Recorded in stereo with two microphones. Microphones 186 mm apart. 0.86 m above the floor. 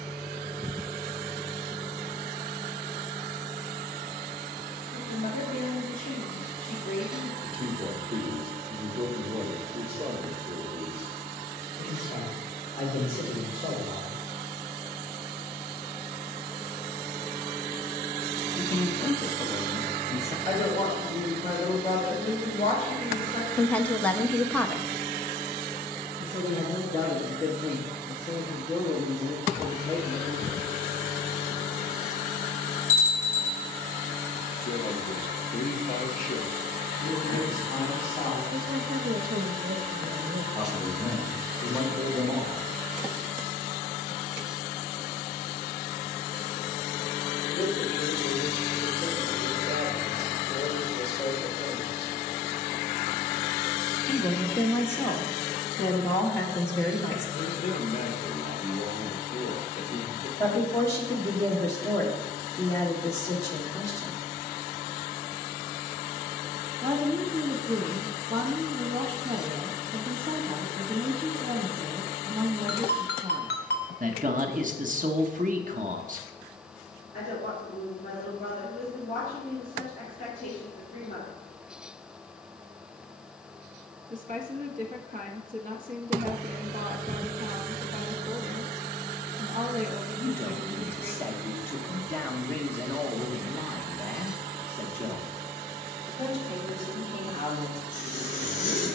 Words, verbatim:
那边去去规定。去的 please. You don't want it. It's not a please. I can say it so loud. You can print it for them. I don't want to use my little brother. You can watch it. From ten to eleven, Peter Potter. So we have moved out of the good thing. So we can go over these. eighty-five ship. Possibly then. We might hold them all. Good pictures of which you think of the social things. Even within myself, that it all happens very nicely. But before she could begin her story, he added this searching question. While the meeting was brewing, farming and the Welsh Terrier had been sent out as an agent of emissary among more distant tribes. That God is the sole free cause. I don't want to lose my little brother who has been watching me with such expectation for three months. The spices of different kinds did not seem to have been bought by the pound or by the quarter, and all they opened you don't mean to say you took them down, rings and all, within line there, said John. French papers came out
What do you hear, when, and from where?
4.9 s a woman speaking: 50° left (ahead or behind), 1.4 m
7.4 s a man speaking: 30° right (ahead or behind), 1.8 m
11.8 s a man speaking: 50° left (ahead or behind), 2.5 m
18.6 s a man speaking: 15° left (ahead or behind), 0.8 m
20.4 s a woman speaking: 30° left (ahead or behind), 2.5 m
23.6 s a woman speaking: 10° left (ahead or behind), 0.6 m
26.2 s a man speaking: 20° left (ahead or behind), 1.1 m
32.9 s a bell: 40° left (ahead or behind), 2.5 m
34.6 s a man speaking: 50° left (ahead or behind), 0.9 m
37.0 s a man speaking: 25° left (ahead or behind), 3.5 m
38.5 s a woman speaking: 55° right (ahead or behind), 0.5 m
40.5 s a man speaking: 5° right (ahead or behind), 1.8 m
47.5 s a man speaking: 60° left (ahead or behind), 2.5 m
54.1 s a woman speaking: 15° left (ahead or behind), 1.4 m
57.4 s a man speaking: 35° left (ahead or behind), 1.2 m
60.4 s a woman speaking: 15° left (ahead or behind), 1.6 m
66.8 s a woman speaking: 30° right (ahead or behind), 1.1 m
72.7 s a ringtone: 65° left (ahead or behind), 0.8 m
74.0 s a man speaking: 45° right (ahead or behind), 0.8 m
77.1 s a woman speaking: 45° left (ahead or behind), 2.5 m
84.1 s a woman speaking: 40° right (ahead or behind), 1.1 m
90.2 s a man speaking: 10° left (ahead or behind), 0.8 m
96.1 s a woman speaking: 35° left (ahead or behind), 2.5 m
97.9 s a zipper: 45° left (ahead or behind), 2.5 m